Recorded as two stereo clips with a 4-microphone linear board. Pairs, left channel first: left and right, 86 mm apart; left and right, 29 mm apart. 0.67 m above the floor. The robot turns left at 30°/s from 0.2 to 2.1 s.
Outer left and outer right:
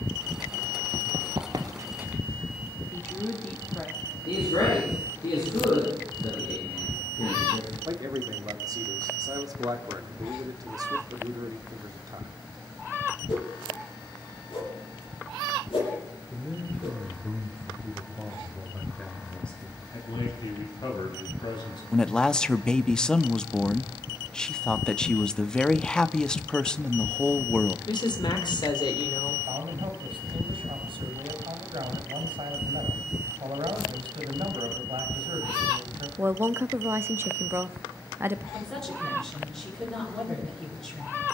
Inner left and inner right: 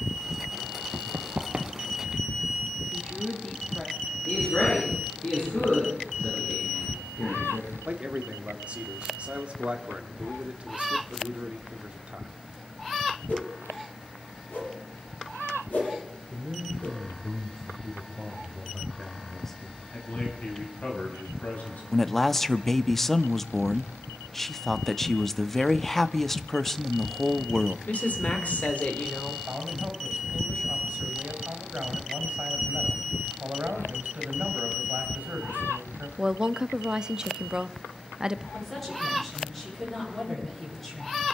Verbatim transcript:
He drew a deep breath. He is great. He is good, said the ape man. Like everything about the cedars, Silas Blackburn believed it to the swift but literary finger of time. The moon boomed through the pond while went down the street. At length he recovered his presence. When at last her baby son was born, she thought that she was the very happiest person in the whole world. Missus Max says it, you know. Found and helpless, English officer lay upon the ground at one side of the meadow, while around him stood a number of the black deserters. Boil one cup of rice and chicken broth. Add a... In such a condition, she could not wonder that he would shrink.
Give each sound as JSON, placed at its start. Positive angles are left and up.
{"t": 0.9, "sound": "running footsteps", "side_deg": -55, "distance_m": 1.3}
{"t": 2.9, "sound": "a woman speaking", "side_deg": 20, "distance_m": 1.6}
{"t": 4.2, "sound": "a man speaking", "side_deg": 60, "distance_m": 8.5}
{"t": 7.8, "sound": "a man speaking", "side_deg": -45, "distance_m": 1.7}
{"t": 13.3, "sound": "a whoosh", "side_deg": 85, "distance_m": 6.0}
{"t": 16.3, "sound": "a man speaking", "side_deg": 10, "distance_m": 2.0}
{"t": 19.9, "sound": "a man speaking", "side_deg": 60, "distance_m": 5.0}
{"t": 21.9, "sound": "a man speaking", "side_deg": 10, "distance_m": 0.6}
{"t": 27.9, "sound": "a woman speaking", "side_deg": 60, "distance_m": 2.5}
{"t": 29.5, "sound": "a man speaking", "side_deg": -80, "distance_m": 3.0}
{"t": 36.2, "sound": "a woman speaking", "side_deg": -30, "distance_m": 0.6}
{"t": 38.5, "sound": "a woman speaking", "side_deg": 5, "distance_m": 9.5}